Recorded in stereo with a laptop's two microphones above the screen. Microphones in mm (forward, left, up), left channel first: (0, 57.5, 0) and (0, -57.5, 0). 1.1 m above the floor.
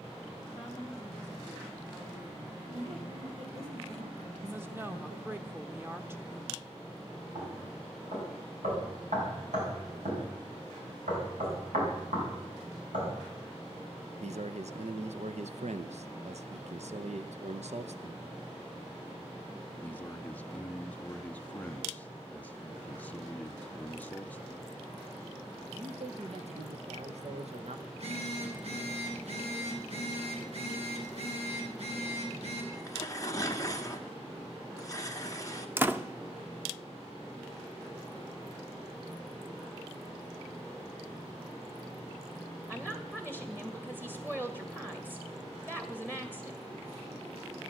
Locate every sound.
0.6 s a woman speaking: 20° right (ahead or behind), 2 m
2.7 s a woman speaking: 70° right (ahead or behind), 3.5 m
4.4 s a woman speaking: 20° right (ahead or behind), 1.2 m
7.3 s knocking: 85° right, 6 m
14.2 s a man speaking: 75° right (ahead or behind), 0.7 m
19.8 s a man speaking: 15° left (ahead or behind), 0.6 m
25.7 s a man speaking: 65° right (ahead or behind), 1.0 m
27.9 s a phone buzzing: 60° right (ahead or behind), 3.5 m
32.7 s tearing paper: 30° left (ahead or behind), 1.0 m
35.8 s a door slam: 15° right (ahead or behind), 0.9 m
42.7 s a woman speaking: 20° right (ahead or behind), 2.0 m